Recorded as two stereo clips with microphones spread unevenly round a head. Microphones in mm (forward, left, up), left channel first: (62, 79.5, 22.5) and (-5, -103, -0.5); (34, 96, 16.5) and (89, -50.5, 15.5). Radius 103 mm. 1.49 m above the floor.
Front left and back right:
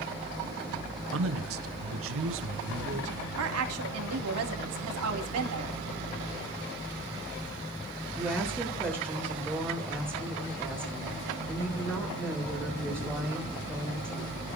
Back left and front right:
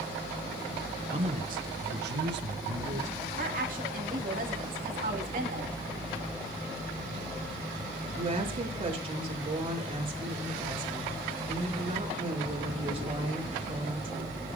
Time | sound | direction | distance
1.1 | a man speaking | 130° right | 1.4 m
3.4 | a woman speaking | 125° right | 3 m
8.2 | a woman speaking | 15° right | 6 m